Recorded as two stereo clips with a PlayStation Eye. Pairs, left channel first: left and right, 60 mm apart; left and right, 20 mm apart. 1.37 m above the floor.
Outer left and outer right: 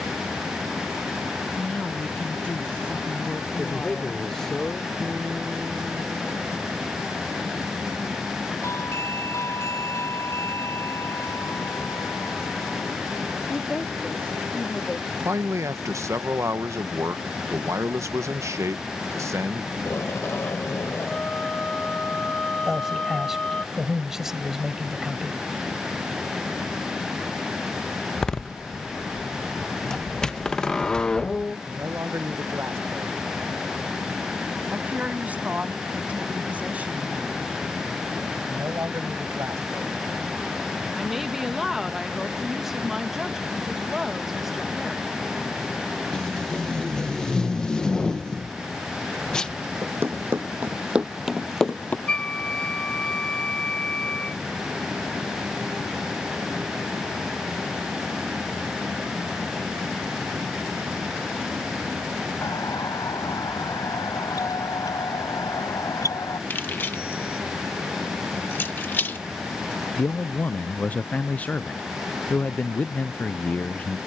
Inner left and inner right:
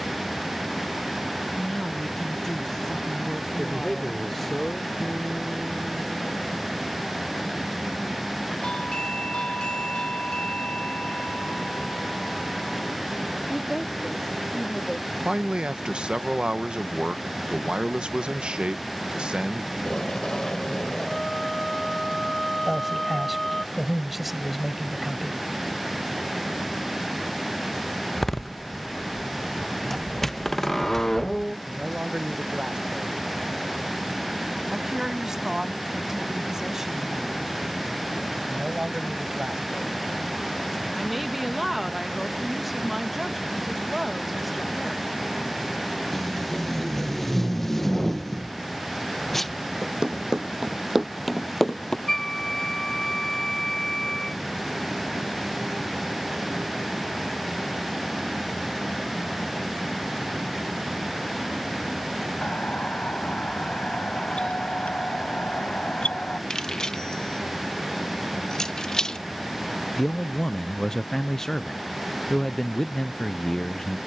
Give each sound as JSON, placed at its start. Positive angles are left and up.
{"t": 1.5, "sound": "a woman speaking", "side_deg": 20}
{"t": 3.6, "sound": "a man speaking", "side_deg": 10}
{"t": 5.0, "sound": "a guitar", "side_deg": -10}
{"t": 8.6, "sound": "a doorbell", "side_deg": 55}
{"t": 13.3, "sound": "a woman speaking", "side_deg": 20}
{"t": 15.2, "sound": "a man speaking", "side_deg": -55}
{"t": 19.7, "sound": "tape being pulled", "side_deg": 45}
{"t": 21.1, "sound": "a flute", "side_deg": 20}
{"t": 22.6, "sound": "a man speaking", "side_deg": -5}
{"t": 28.2, "sound": "a door slam", "side_deg": 10}
{"t": 31.7, "sound": "a man speaking", "side_deg": -45}
{"t": 34.7, "sound": "a woman speaking", "side_deg": -25}
{"t": 38.5, "sound": "a man speaking", "side_deg": -50}
{"t": 41.0, "sound": "a woman speaking", "side_deg": -5}
{"t": 46.1, "sound": "tape being pulled", "side_deg": 15}
{"t": 49.8, "sound": "running footsteps", "side_deg": -45}
{"t": 52.1, "sound": "a flute", "side_deg": 15}
{"t": 62.4, "sound": "a doorbell", "side_deg": 80}
{"t": 66.5, "sound": "keys jangling", "side_deg": 35}
{"t": 70.0, "sound": "a man speaking", "side_deg": 25}